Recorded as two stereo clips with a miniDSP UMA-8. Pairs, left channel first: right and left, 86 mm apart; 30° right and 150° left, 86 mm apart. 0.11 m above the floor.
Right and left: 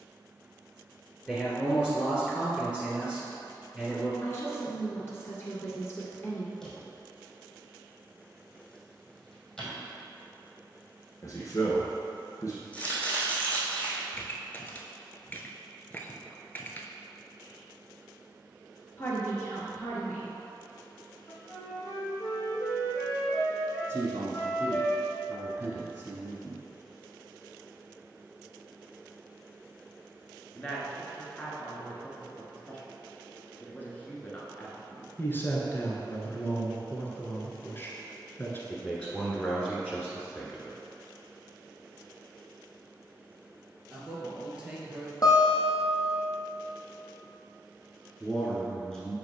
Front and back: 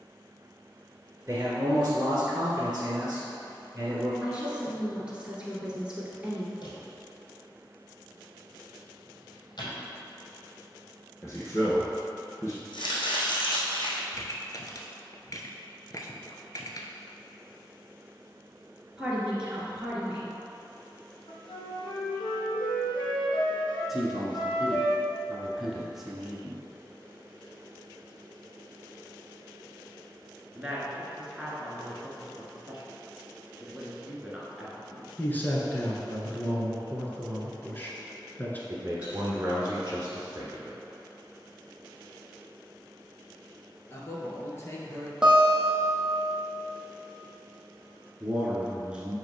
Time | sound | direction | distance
1.3 | a man speaking | 165° right | 1.4 m
4.2 | a woman speaking | 140° right | 2 m
6.6 | a drawer | 5° right | 2.5 m
11.2 | a man speaking | 70° right | 1.5 m
12.7 | chopping | 15° right | 1.6 m
14.1 | a pop | 35° right | 0.8 m
19.0 | a woman speaking | 135° right | 2 m
21.3 | a flute | 45° right | 1.7 m
23.9 | a man speaking | 70° left | 1.4 m
30.6 | a woman speaking | 140° right | 1.6 m
35.2 | a man speaking | 65° right | 1.2 m
38.7 | a man speaking | 165° right | 1.5 m
43.9 | a man speaking | 15° left | 1.8 m
45.2 | a guitar | 130° right | 1.4 m
48.2 | a man speaking | 160° right | 1.5 m